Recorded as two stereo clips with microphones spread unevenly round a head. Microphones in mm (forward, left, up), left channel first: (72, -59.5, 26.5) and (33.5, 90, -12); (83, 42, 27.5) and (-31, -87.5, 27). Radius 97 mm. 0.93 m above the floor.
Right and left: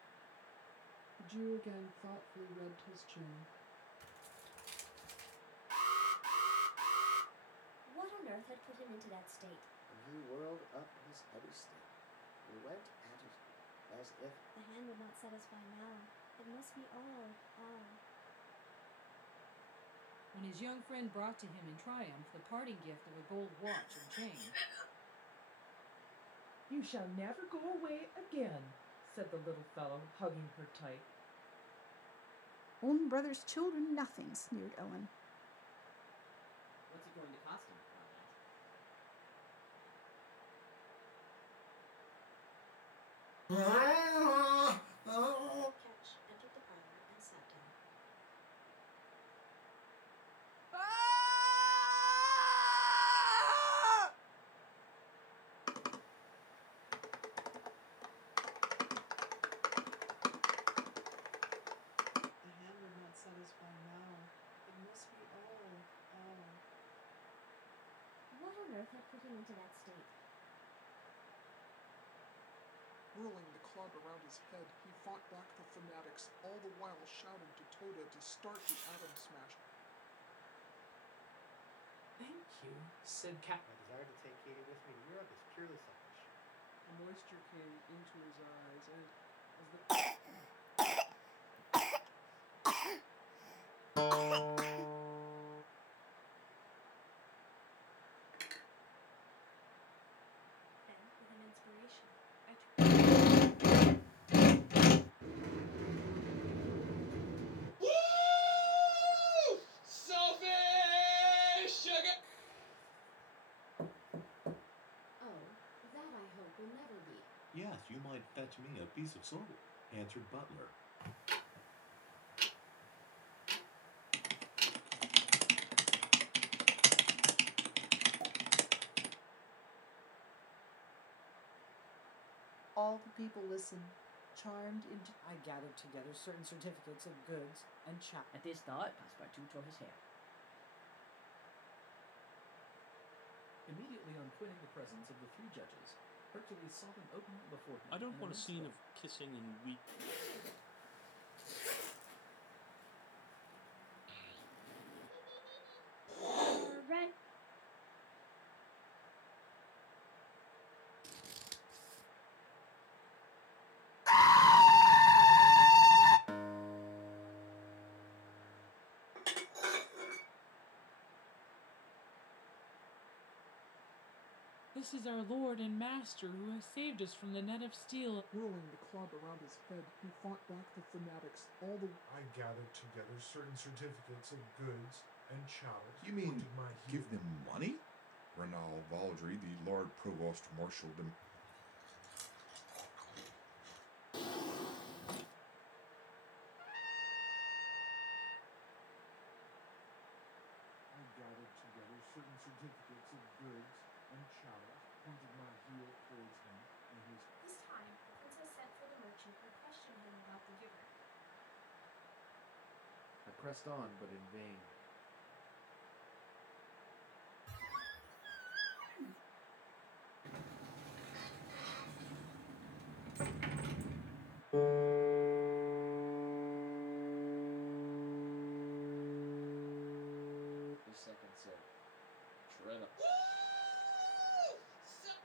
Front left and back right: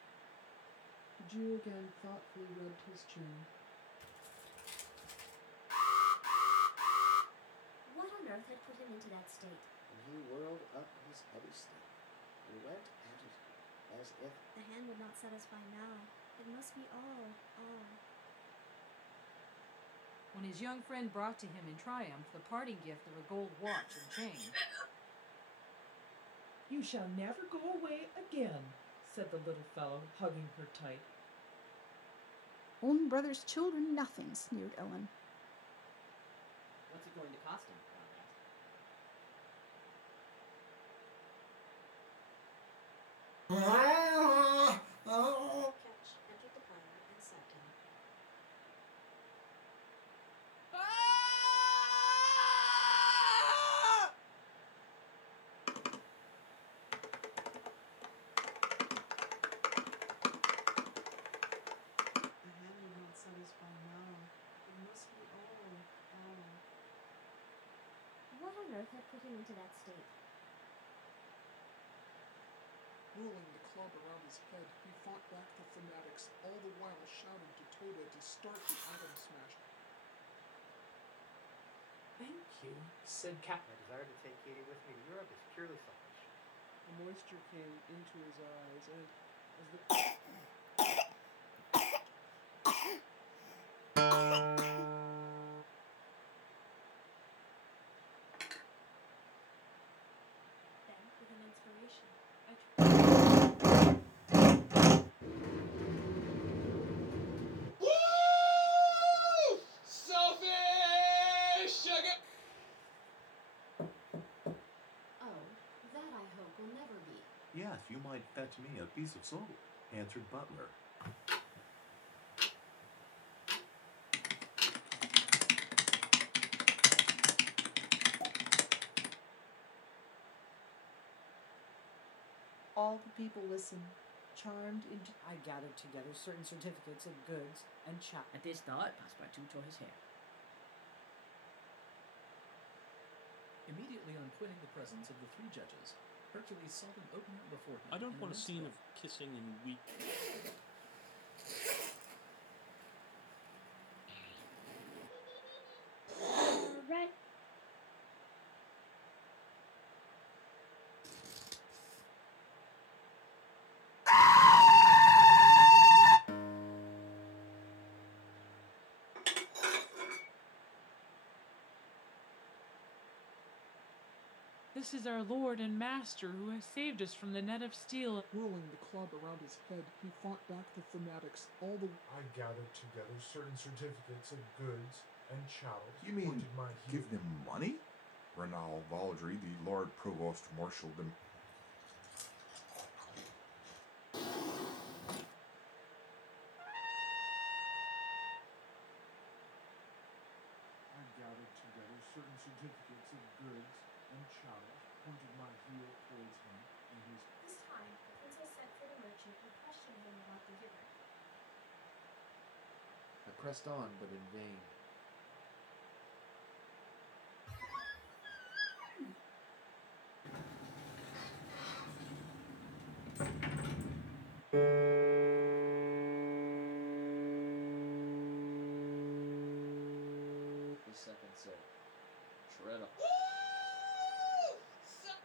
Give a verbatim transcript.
Drew again thoughtfully rubbed his chin. What on earth had put him into that state? And he whirled up his heavy stick and went at it as if... The hand would not satisfy now. It must be all, all. When his young friend brought to him in triumph the parting gift of a gold watch and chain. You shall never go away again, said the little fellow, hugging her tight. Own brother's children, nothing, sneered Ellen. What's it going to cost him? Ketch entered the parlor and sat down. Satisfied now. It must be all, all. What on earth had put him into that state? Whirling the club around his head, he fought back the fanatics, all the while shouting to Toda to start the atom smash. Thank you, said Cat. My desire to take Katie with me to Europe is purely selfish. The moisture came into his eyes, and as the... Inspiration. I Woo! Selfish sugar. Oh, that I hope will never be. Yes, you might fetch me a piece of soap, answered Butler. All the people listened, charmed into... I gathered together certain certificates of goods and chat. At this thought, Passepartout tore his hair. Immediately on quitting the presence of the three judges, Hercules saw them open before him. I don't want a scene of kissing and weep. Right. This is our Lord and Master who has saved us from the net of steel. Whirling the club around his head, he fought back the fanatics, all the... I gathered together certain certificates of goods and chattels. You mean my give them money? Renal Valdry, the Lord Provost marshaled them. I gathered together certain certificates of goods and chattels, pointed my heel towards him, and his... This time, the princess sent for the merchant and questioned him about the giver. I pressed on, but in vain. The second said, tread up.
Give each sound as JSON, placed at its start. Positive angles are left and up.
{"t": 1.2, "sound": "a woman speaking", "azimuth_deg": 90, "distance_m": 1.1}
{"t": 4.0, "sound": "tearing paper", "azimuth_deg": 95, "distance_m": 3.0}
{"t": 5.7, "sound": "an alarm", "azimuth_deg": 90, "distance_m": 3.5}
{"t": 7.9, "sound": "a woman speaking", "azimuth_deg": 70, "distance_m": 2.5}
{"t": 9.9, "sound": "a man speaking", "azimuth_deg": 0, "distance_m": 2.5}
{"t": 14.6, "sound": "a woman speaking", "azimuth_deg": -145, "distance_m": 1.2}
{"t": 20.3, "sound": "a woman speaking", "azimuth_deg": 135, "distance_m": 1.0}
{"t": 23.6, "sound": "breathing", "azimuth_deg": -45, "distance_m": 1.7}
{"t": 26.7, "sound": "a woman speaking", "azimuth_deg": 180, "distance_m": 1.5}
{"t": 32.8, "sound": "a woman speaking", "azimuth_deg": 0, "distance_m": 0.6}
{"t": 36.9, "sound": "a man speaking", "azimuth_deg": -110, "distance_m": 1.5}
{"t": 43.5, "sound": "crying", "azimuth_deg": -85, "distance_m": 1.5}
{"t": 45.8, "sound": "a woman speaking", "azimuth_deg": 100, "distance_m": 3.5}
{"t": 50.7, "sound": "a shout", "azimuth_deg": 65, "distance_m": 0.9}
{"t": 55.7, "sound": "typing on a keyboard", "azimuth_deg": -5, "distance_m": 0.9}
{"t": 62.4, "sound": "a woman speaking", "azimuth_deg": 75, "distance_m": 2.5}
{"t": 68.3, "sound": "a woman speaking", "azimuth_deg": 140, "distance_m": 1.1}
{"t": 73.1, "sound": "a woman speaking", "azimuth_deg": 15, "distance_m": 1.5}
{"t": 78.5, "sound": "a camera shutter", "azimuth_deg": 150, "distance_m": 1.1}
{"t": 82.2, "sound": "a woman speaking", "azimuth_deg": 130, "distance_m": 3.0}
{"t": 83.7, "sound": "a man speaking", "azimuth_deg": -30, "distance_m": 2.0}
{"t": 86.9, "sound": "a woman speaking", "azimuth_deg": -90, "distance_m": 1.1}
{"t": 89.9, "sound": "a cough", "azimuth_deg": 40, "distance_m": 0.5}
{"t": 94.0, "sound": "a guitar", "azimuth_deg": -150, "distance_m": 0.5}
{"t": 98.3, "sound": "cutlery clinking", "azimuth_deg": 140, "distance_m": 1.4}
{"t": 100.9, "sound": "a woman speaking", "azimuth_deg": 105, "distance_m": 3.0}
{"t": 102.8, "sound": "a drill", "azimuth_deg": -55, "distance_m": 0.5}
{"t": 105.2, "sound": "a sliding door", "azimuth_deg": 95, "distance_m": 2.0}
{"t": 107.8, "sound": "a shout", "azimuth_deg": 160, "distance_m": 2.5}
{"t": 112.2, "sound": "whispering", "azimuth_deg": 5, "distance_m": 2.5}
{"t": 113.8, "sound": "knocking", "azimuth_deg": 95, "distance_m": 3.0}
{"t": 115.2, "sound": "a woman speaking", "azimuth_deg": -125, "distance_m": 1.8}
{"t": 117.5, "sound": "a man speaking", "azimuth_deg": -25, "distance_m": 1.8}
{"t": 121.0, "sound": "ticking", "azimuth_deg": 80, "distance_m": 2.0}
{"t": 124.1, "sound": "writing", "azimuth_deg": 65, "distance_m": 0.7}
{"t": 128.2, "sound": "a pop", "azimuth_deg": 90, "distance_m": 2.0}
{"t": 132.8, "sound": "a woman speaking", "azimuth_deg": -5, "distance_m": 1.8}
{"t": 135.2, "sound": "a man speaking", "azimuth_deg": -10, "distance_m": 1.2}
{"t": 138.3, "sound": "a man speaking", "azimuth_deg": -165, "distance_m": 1.0}
{"t": 143.7, "sound": "a man speaking", "azimuth_deg": -160, "distance_m": 1.5}
{"t": 147.9, "sound": "a man speaking", "azimuth_deg": -10, "distance_m": 0.8}
{"t": 149.9, "sound": "a zipper", "azimuth_deg": -100, "distance_m": 1.1}
{"t": 154.1, "sound": "a child speaking", "azimuth_deg": 100, "distance_m": 1.7}
{"t": 156.1, "sound": "a whoosh", "azimuth_deg": -135, "distance_m": 1.3}
{"t": 161.0, "sound": "scissors", "azimuth_deg": 155, "distance_m": 0.6}
{"t": 164.1, "sound": "a scream", "azimuth_deg": -5, "distance_m": 0.9}
{"t": 166.3, "sound": "a guitar", "azimuth_deg": 30, "distance_m": 0.9}
{"t": 169.2, "sound": "dishes clattering", "azimuth_deg": 175, "distance_m": 1.6}
{"t": 174.8, "sound": "a woman speaking", "azimuth_deg": -30, "distance_m": 0.8}
{"t": 178.3, "sound": "a woman speaking", "azimuth_deg": -155, "distance_m": 0.6}
{"t": 182.1, "sound": "a man speaking", "azimuth_deg": 115, "distance_m": 3.0}
{"t": 186.0, "sound": "a man speaking", "azimuth_deg": 125, "distance_m": 1.2}
{"t": 191.2, "sound": "chewing", "azimuth_deg": 100, "distance_m": 3.5}
{"t": 194.1, "sound": "a drawer", "azimuth_deg": -15, "distance_m": 1.2}
{"t": 196.6, "sound": "a trumpet", "azimuth_deg": -55, "distance_m": 1.2}
{"t": 200.9, "sound": "a man speaking", "azimuth_deg": -160, "distance_m": 1.6}
{"t": 207.4, "sound": "a woman speaking", "azimuth_deg": 95, "distance_m": 4.0}
{"t": 213.3, "sound": "a man speaking", "azimuth_deg": 170, "distance_m": 1.3}
{"t": 217.5, "sound": "a squeak", "azimuth_deg": 135, "distance_m": 0.7}
{"t": 220.2, "sound": "a sliding door", "azimuth_deg": 90, "distance_m": 1.0}
{"t": 224.5, "sound": "a piano", "azimuth_deg": -145, "distance_m": 1.5}
{"t": 230.9, "sound": "a man speaking", "azimuth_deg": 160, "distance_m": 1.6}
{"t": 233.0, "sound": "a shout", "azimuth_deg": 105, "distance_m": 3.5}